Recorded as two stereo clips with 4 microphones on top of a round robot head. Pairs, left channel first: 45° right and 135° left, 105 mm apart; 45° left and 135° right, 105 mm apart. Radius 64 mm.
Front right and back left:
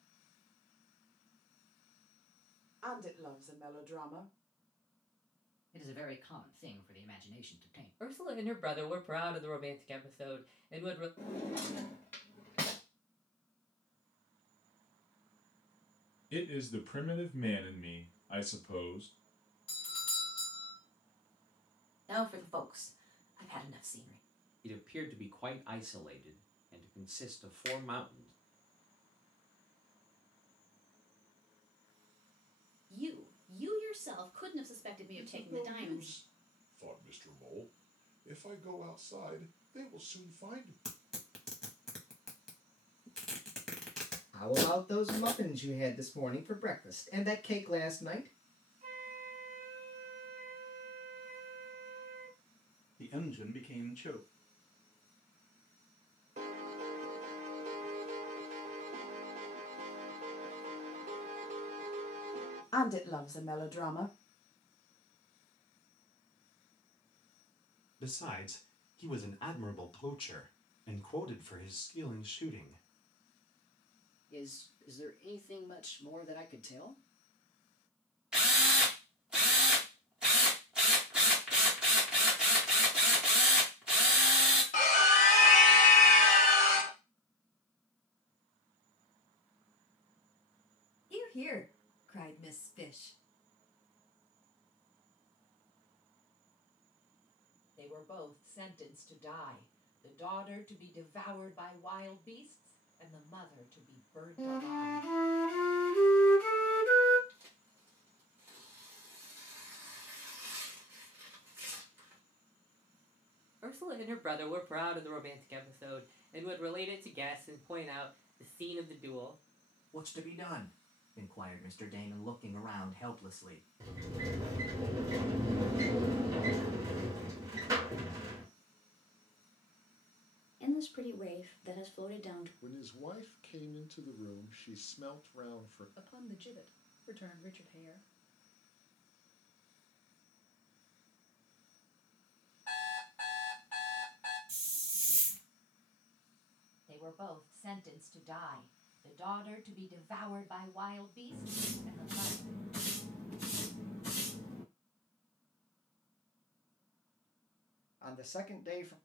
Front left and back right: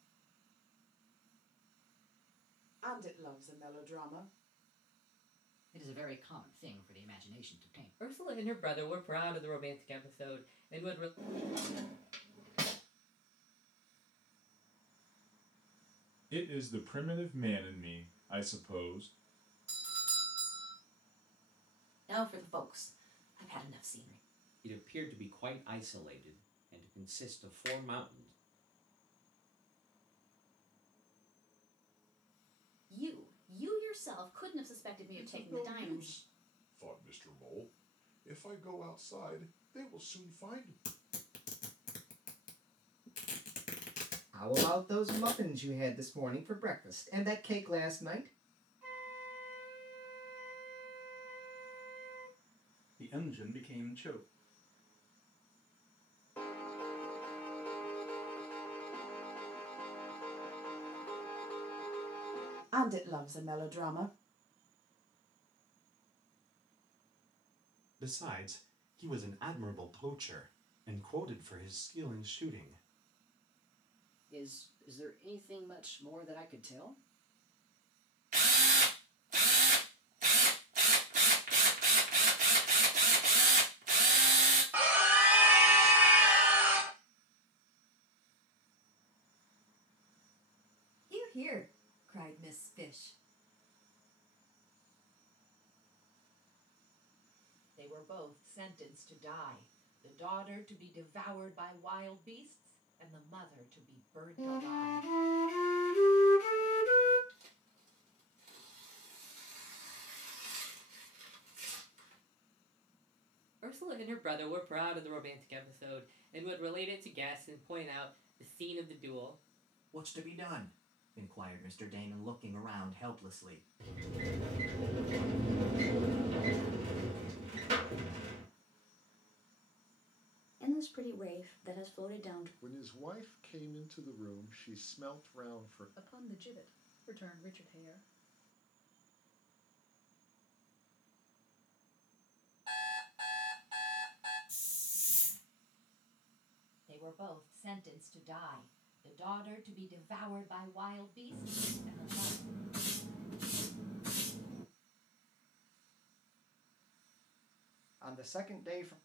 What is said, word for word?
And it loves a melodrama. It is a very common thing for the imagination to paint. Ursula and her brother were proud of the romantic episode, and would... Re- It is the primitive man in me, I suppose. Now for the folks. I've had enough scenery. It appeared to be quite isolated, and to consist of four mountains. You, you yourself couldn't have suspected me of taking the diamonds. Thought Mister Mole. If I go outside, they will soon find me. How about those muffins you had this morning for breakfast, and that cake last night? The engine became choked. And it loves a melodrama. Besides, he was an admirable poacher, and quoted for his skill in shooting. Is is there anything much more that I could tell? Hear, hear, cried Miss Fish. They were both sentenced to die, the daughter to be devoured by wild beasts, and the mother to be burnt alive. Ursula and her brother were proud of the romantic episode, and would relate it to guests and point out the scene of the duel. What's to be done? Inquired Mister Damon, looking around helplessly. In this pretty wave that has floated down... When his wife came into the room, she smelt round for... Upon the gibbet, returned Richard Hare. They were both sentenced to die, the daughter to be devoured by wild beasts, and the mother... On the second day from...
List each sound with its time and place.
2.8 s a woman speaking: 140° right, 1.1 m
5.7 s a man speaking: 115° right, 1.2 m
8.0 s a man speaking: 40° left, 0.7 m
11.2 s a drawer: 100° right, 0.7 m
16.3 s a man speaking: 80° right, 1.4 m
19.7 s a doorbell: 80° right, 1.1 m
22.1 s a woman speaking: 155° right, 1.0 m
24.6 s a man speaking: 140° right, 0.7 m
27.6 s a finger snap: 110° left, 0.8 m
32.9 s a woman speaking: 160° left, 0.8 m
35.1 s a man speaking: 125° left, 0.8 m
40.9 s tearing paper: 40° left, 0.7 m
44.3 s a man speaking: 70° right, 1.4 m
48.8 s a flute: 145° left, 0.7 m
53.0 s a man speaking: 30° right, 1.1 m
56.4 s a piano: 120° left, 0.6 m
62.7 s a woman speaking: 90° right, 0.6 m
68.0 s a man speaking: 85° right, 1.0 m
74.3 s a man speaking: 60° right, 1.1 m
78.3 s a drill: 140° right, 1.0 m
84.7 s a scream: 65° right, 0.8 m
91.1 s a woman speaking: 80° right, 1.4 m
97.8 s a woman speaking: 115° right, 1.1 m
104.4 s a flute: 30° left, 0.6 m
107.3 s tearing paper: 155° right, 1.0 m
113.6 s a man speaking: 150° right, 0.8 m
119.9 s a man speaking: 100° right, 0.8 m
123.8 s a sliding door: 165° right, 0.8 m
130.6 s a woman speaking: 20° right, 0.8 m
132.6 s a man speaking: 35° right, 0.5 m
136.0 s a woman speaking: 15° right, 0.9 m
142.7 s an alarm clock: 115° right, 0.8 m
144.5 s a hiss: 120° left, 1.0 m
146.9 s a woman speaking: 145° right, 1.2 m
151.3 s footsteps: 90° left, 1.7 m; by 154.6 s 80° right, 1.9 m
158.0 s a man speaking: 50° right, 0.7 m